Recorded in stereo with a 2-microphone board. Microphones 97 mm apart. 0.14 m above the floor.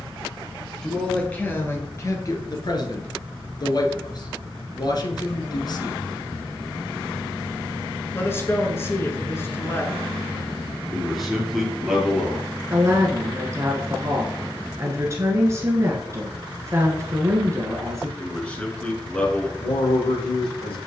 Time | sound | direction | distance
0.8 | a man speaking | 5° left (ahead or behind) | 2 m
2.5 | a man speaking | 50° left (ahead or behind) | 1.6 m
8.1 | a man speaking | 25° left (ahead or behind) | 1.8 m
10.9 | a man speaking | centre (ahead or behind) | 2.5 m
12.7 | a woman speaking | 30° right (ahead or behind) | 1.5 m
18.2 | a man speaking | 10° left (ahead or behind) | 2.0 m
19.6 | a man speaking | 65° left (ahead or behind) | 4 m